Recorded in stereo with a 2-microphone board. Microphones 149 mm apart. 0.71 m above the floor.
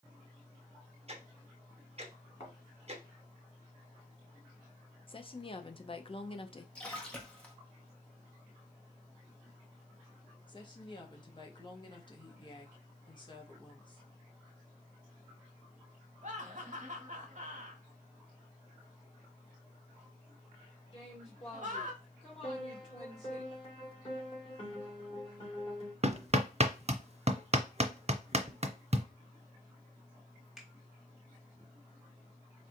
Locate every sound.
1.1 s ticking: 45° right (ahead or behind), 1.1 m
2.4 s a thud: 45° left (ahead or behind), 2.0 m
5.1 s a woman speaking: 35° left (ahead or behind), 0.6 m
6.8 s a splash: 5° left (ahead or behind), 1.1 m
10.5 s a woman speaking: 30° left (ahead or behind), 1.0 m
16.2 s laughter: 55° right (ahead or behind), 1.7 m
20.9 s a woman speaking: 40° left (ahead or behind), 2 m
22.4 s a piano: 35° left (ahead or behind), 2 m
26.0 s hammering: 45° right (ahead or behind), 0.6 m
30.6 s a finger snap: 5° right (ahead or behind), 1.6 m